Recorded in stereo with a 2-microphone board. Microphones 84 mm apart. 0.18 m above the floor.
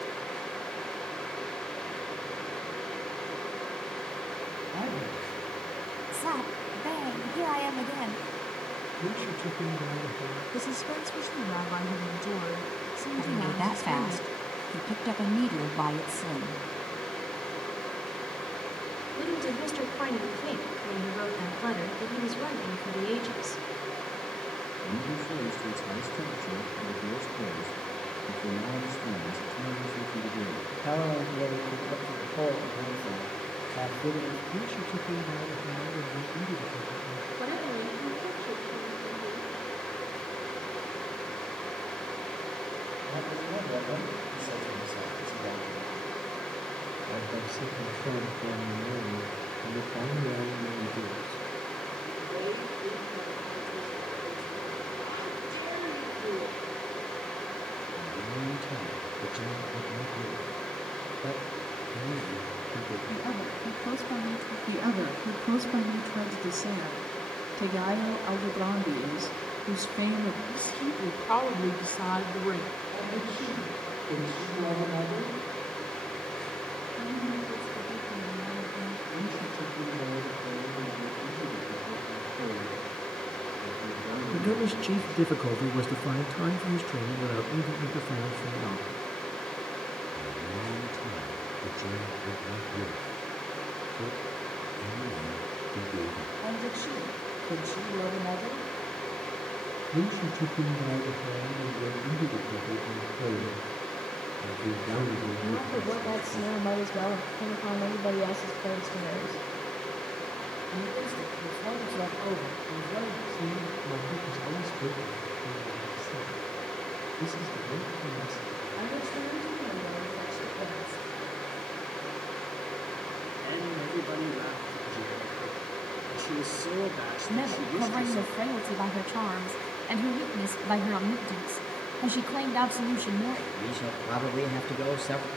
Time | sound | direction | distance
4.7 | a man speaking | 60° right (ahead or behind) | 4 m
6.1 | a woman speaking | 25° right (ahead or behind) | 1.1 m
9.0 | a man speaking | 25° right (ahead or behind) | 1.7 m
10.5 | a woman speaking | 45° left (ahead or behind) | 1.4 m
13.2 | a woman speaking | 5° right (ahead or behind) | 1.0 m
19.1 | a woman speaking | centre (ahead or behind) | 1.5 m
24.8 | a man speaking | 35° left (ahead or behind) | 4 m
30.7 | a man speaking | 20° left (ahead or behind) | 5 m
34.5 | a man speaking | 10° left (ahead or behind) | 1.8 m
37.4 | a woman speaking | 55° right (ahead or behind) | 3 m
43.1 | a man speaking | 80° right | 9.5 m
47.1 | a man speaking | 55° right (ahead or behind) | 3.5 m
52.2 | a woman speaking | 70° right (ahead or behind) | 4.5 m
57.9 | a man speaking | 10° right (ahead or behind) | 3.5 m
63.1 | a woman speaking | 40° left (ahead or behind) | 1.7 m
64.7 | a woman speaking | 45° right (ahead or behind) | 1.8 m
70.5 | a woman speaking | 15° left (ahead or behind) | 1.3 m
72.9 | a woman speaking | 75° right (ahead or behind) | 6 m
77.0 | a woman speaking | 35° right (ahead or behind) | 3 m
79.1 | a man speaking | 70° right (ahead or behind) | 6.5 m
84.3 | a man speaking | centre (ahead or behind) | 2 m
90.2 | a man speaking | 40° right (ahead or behind) | 1.6 m
96.4 | a woman speaking | 50° right (ahead or behind) | 5.5 m
99.9 | a man speaking | 45° right (ahead or behind) | 3.5 m
105.4 | a woman speaking | 25° left (ahead or behind) | 4.5 m
110.7 | a man speaking | 50° right (ahead or behind) | 5.5 m
113.3 | a man speaking | centre (ahead or behind) | 8 m
118.8 | a woman speaking | 60° right (ahead or behind) | 9 m
123.4 | a man speaking | 50° right (ahead or behind) | 2.0 m
127.3 | a woman speaking | 25° right (ahead or behind) | 1.2 m
133.5 | a man speaking | centre (ahead or behind) | 3.5 m